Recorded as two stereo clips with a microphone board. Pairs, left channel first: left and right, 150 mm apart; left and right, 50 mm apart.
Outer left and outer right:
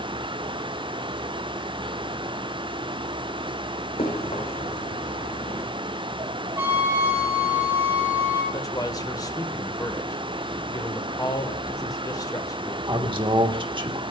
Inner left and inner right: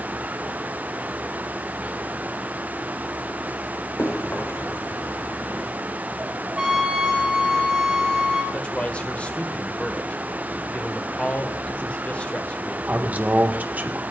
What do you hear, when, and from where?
4.0 s running footsteps: 45° left (ahead or behind), 6.5 m; by 5.6 s 55° left (ahead or behind), 7 m
6.6 s a trumpet: 15° right (ahead or behind), 7 m
8.5 s a man speaking: 25° left (ahead or behind), 1.5 m
12.9 s a woman speaking: 35° right (ahead or behind), 1.7 m